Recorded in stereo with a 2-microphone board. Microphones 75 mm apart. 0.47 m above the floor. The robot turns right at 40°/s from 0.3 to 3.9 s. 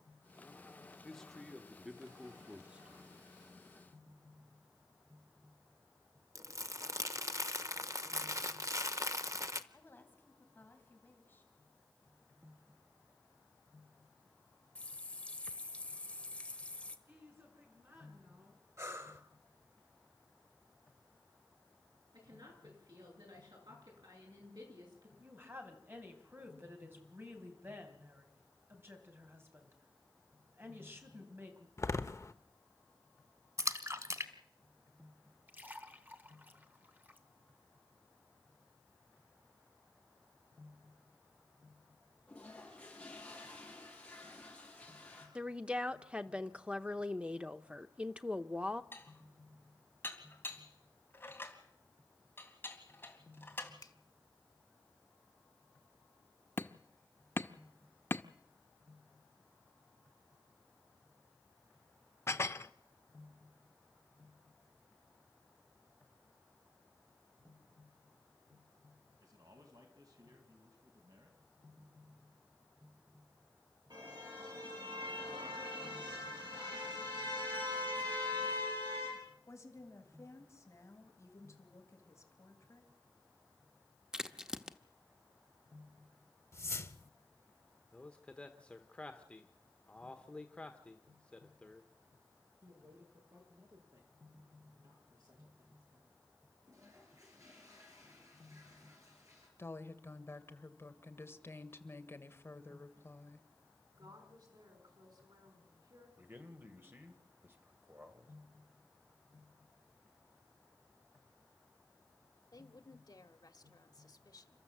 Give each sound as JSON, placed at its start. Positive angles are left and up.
{"t": 1.0, "sound": "a man speaking", "side_deg": 10, "distance_m": 1.2}
{"t": 6.3, "sound": "crumpling", "side_deg": -45, "distance_m": 0.8}
{"t": 9.7, "sound": "a woman speaking", "side_deg": 25, "distance_m": 3.0}
{"t": 14.8, "sound": "a running tap", "side_deg": 15, "distance_m": 1.0}
{"t": 17.1, "sound": "a woman speaking", "side_deg": -30, "distance_m": 6.5}
{"t": 18.8, "sound": "breathing", "side_deg": -40, "distance_m": 1.7}
{"t": 22.1, "sound": "a woman speaking", "side_deg": -65, "distance_m": 8.0}
{"t": 25.2, "sound": "a woman speaking", "side_deg": -30, "distance_m": 3.5}
{"t": 31.8, "sound": "a door slam", "side_deg": 40, "distance_m": 0.9}
{"t": 33.6, "sound": "a splash", "side_deg": -45, "distance_m": 1.2}
{"t": 35.5, "sound": "a splash", "side_deg": -25, "distance_m": 1.3}
{"t": 42.3, "sound": "a toilet flushing", "side_deg": 15, "distance_m": 5.0}
{"t": 45.4, "sound": "a woman speaking", "side_deg": -15, "distance_m": 0.8}
{"t": 48.9, "sound": "dishes clattering", "side_deg": 30, "distance_m": 2.5}
{"t": 53.8, "sound": "a finger snap", "side_deg": 55, "distance_m": 1.0}
{"t": 56.6, "sound": "hammering", "side_deg": 30, "distance_m": 0.7}
{"t": 62.3, "sound": "dishes clattering", "side_deg": 35, "distance_m": 0.6}
{"t": 69.2, "sound": "a man speaking", "side_deg": -55, "distance_m": 3.0}
{"t": 73.9, "sound": "a car horn", "side_deg": -65, "distance_m": 5.0}
{"t": 79.5, "sound": "a woman speaking", "side_deg": 40, "distance_m": 3.5}
{"t": 84.1, "sound": "a crack", "side_deg": -10, "distance_m": 0.8}
{"t": 86.5, "sound": "a whoosh", "side_deg": 40, "distance_m": 0.8}
{"t": 87.9, "sound": "a man speaking", "side_deg": 15, "distance_m": 1.1}
{"t": 92.6, "sound": "a man speaking", "side_deg": -55, "distance_m": 7.5}
{"t": 96.6, "sound": "a toilet flushing", "side_deg": -45, "distance_m": 5.0}
{"t": 99.6, "sound": "a woman speaking", "side_deg": 35, "distance_m": 1.5}
{"t": 104.0, "sound": "a woman speaking", "side_deg": -75, "distance_m": 5.0}
{"t": 106.2, "sound": "a man speaking", "side_deg": -30, "distance_m": 2.0}
{"t": 112.5, "sound": "a woman speaking", "side_deg": 60, "distance_m": 1.6}